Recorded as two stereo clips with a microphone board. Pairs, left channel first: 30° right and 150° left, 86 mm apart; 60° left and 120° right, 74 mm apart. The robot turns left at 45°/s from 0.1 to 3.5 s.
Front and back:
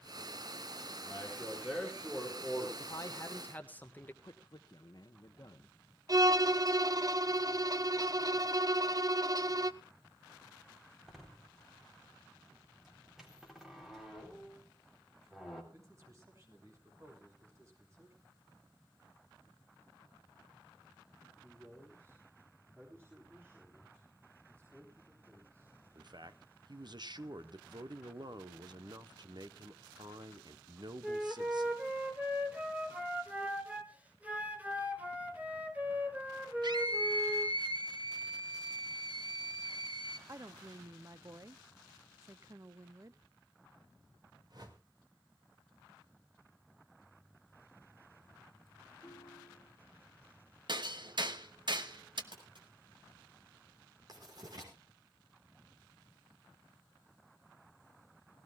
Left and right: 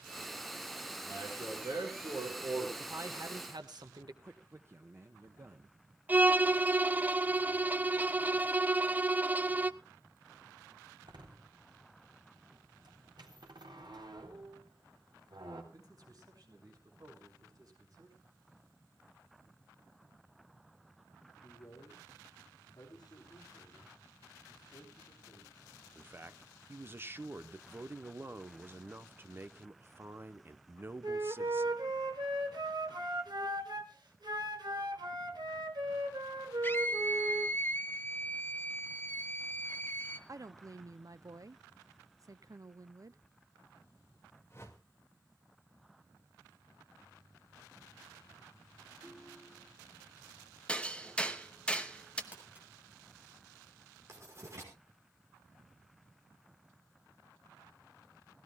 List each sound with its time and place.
1.1 s a man speaking: 80° right, 5 m; by 2.7 s 155° right, 5 m
2.8 s a man speaking: 65° right, 1.5 m; by 4.1 s 100° right, 1.5 m
4.2 s a man speaking: 65° right, 1.0 m
6.1 s a violin: 175° left, 0.6 m
11.0 s a door slam: 125° right, 3.5 m
15.7 s a man speaking: 155° right, 6 m
21.4 s a man speaking: 85° left, 3.5 m
25.9 s a man speaking: straight behind, 0.9 m
31.0 s a flute: 135° right, 1.9 m
36.6 s a scream: 120° left, 0.8 m
40.3 s a woman speaking: 160° right, 0.5 m
44.5 s a whoosh: 115° left, 2 m
49.0 s a ringtone: 145° right, 5 m
50.7 s hammering: 135° left, 1.0 m
52.3 s crumpling: 170° left, 5 m
54.1 s writing: 170° right, 5.5 m